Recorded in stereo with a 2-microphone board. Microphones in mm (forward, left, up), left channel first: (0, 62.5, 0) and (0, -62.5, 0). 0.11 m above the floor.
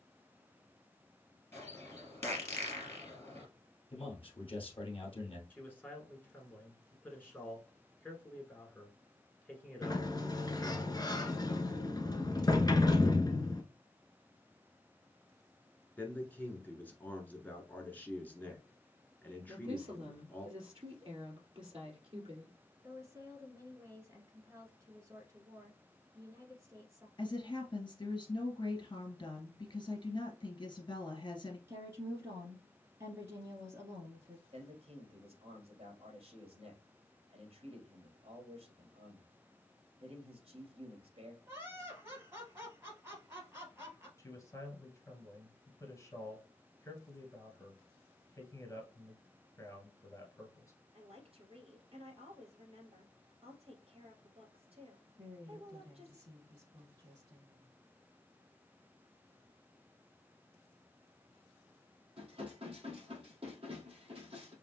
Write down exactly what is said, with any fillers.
Come on, we're just spreading out their net. She was silently trembling. He put his shawl carefully about her, taking it over. Then the king threw his arms about Ardashir's neck and entreated him. All is a street Arab beside Cupid. Though assailed in many ways and compelled to resort to war, the United States suffered. As it happens, there is no great harm done, because I do not think Isabella has any. The carriage moved on, and Virginia was alone. For... Then the king threw his arms about Ardashir's neck and entreated him with all worship and honor, bidding his chief eunuch spare her. She was silently trembling. He put his shawl carefully about her, taking it up from the ground for that purpose. I like to read, and I always remember. I'll take care of the books, too. Very I will not just... to see this both just in.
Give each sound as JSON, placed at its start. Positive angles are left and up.
{"t": 1.5, "sound": "a bird", "side_deg": 25, "distance_m": 1.9}
{"t": 3.9, "sound": "a man speaking", "side_deg": 50, "distance_m": 2.0}
{"t": 5.5, "sound": "a man speaking", "side_deg": 15, "distance_m": 1.7}
{"t": 9.8, "sound": "a sliding door", "side_deg": 35, "distance_m": 0.7}
{"t": 16.0, "sound": "a man speaking", "side_deg": 15, "distance_m": 1.3}
{"t": 19.5, "sound": "a woman speaking", "side_deg": -45, "distance_m": 2.5}
{"t": 22.8, "sound": "a woman speaking", "side_deg": -25, "distance_m": 1.7}
{"t": 27.2, "sound": "a woman speaking", "side_deg": 40, "distance_m": 1.9}
{"t": 31.7, "sound": "a woman speaking", "side_deg": -25, "distance_m": 2.5}
{"t": 34.5, "sound": "a man speaking", "side_deg": -50, "distance_m": 3.0}
{"t": 41.5, "sound": "laughter", "side_deg": -25, "distance_m": 2.0}
{"t": 44.2, "sound": "a man speaking", "side_deg": 25, "distance_m": 1.6}
{"t": 50.9, "sound": "a woman speaking", "side_deg": -50, "distance_m": 2.5}
{"t": 55.2, "sound": "a woman speaking", "side_deg": -35, "distance_m": 2.5}
{"t": 62.2, "sound": "dishes clattering", "side_deg": -55, "distance_m": 2.5}